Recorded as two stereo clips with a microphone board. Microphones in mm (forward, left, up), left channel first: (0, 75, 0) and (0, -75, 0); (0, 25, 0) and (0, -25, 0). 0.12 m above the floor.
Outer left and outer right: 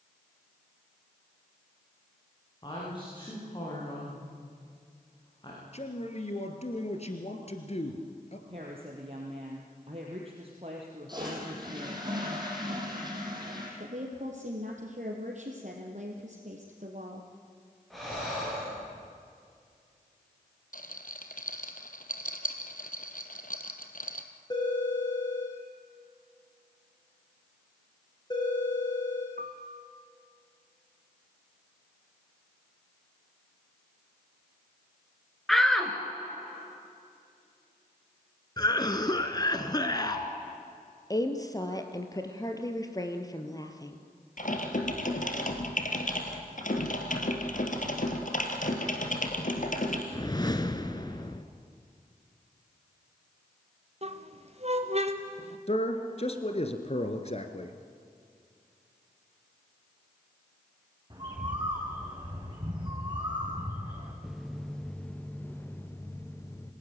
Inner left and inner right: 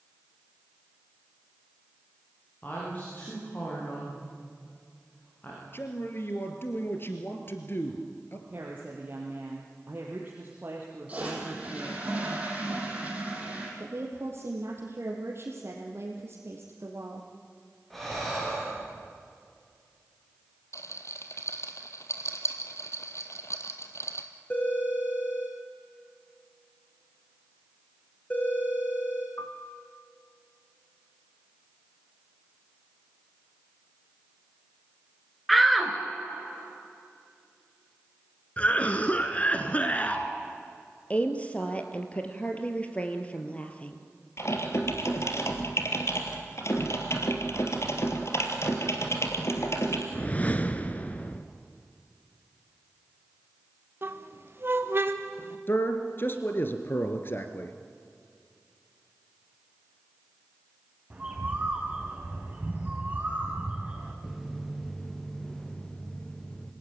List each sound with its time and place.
2.6 s a woman speaking: 30° left (ahead or behind), 9 m
5.7 s a man speaking: 45° left (ahead or behind), 3 m
8.5 s a woman speaking: 40° right (ahead or behind), 3.5 m
11.1 s a toilet flushing: 30° right (ahead or behind), 5.5 m
13.8 s a woman speaking: 55° right (ahead or behind), 3.5 m
17.9 s breathing: centre (ahead or behind), 9.5 m
20.7 s a rattle: 70° left (ahead or behind), 1.7 m
24.5 s a phone ringing: 30° left (ahead or behind), 6 m
29.4 s a piano: 70° left (ahead or behind), 3 m
35.5 s a shout: centre (ahead or behind), 1.7 m
38.6 s a cough: 30° left (ahead or behind), 1.1 m
41.1 s a woman speaking: 25° left (ahead or behind), 2.5 m
44.4 s typing on a keyboard: 60° left (ahead or behind), 2.5 m
50.1 s a whoosh: 30° left (ahead or behind), 1.1 m
54.0 s a squeak: 45° right (ahead or behind), 1.9 m
55.7 s a man speaking: 45° left (ahead or behind), 2 m
61.1 s a bird: 30° right (ahead or behind), 6.5 m
64.2 s footsteps: 5° right (ahead or behind), 1.1 m; by 66.7 s 20° left (ahead or behind), 2.5 m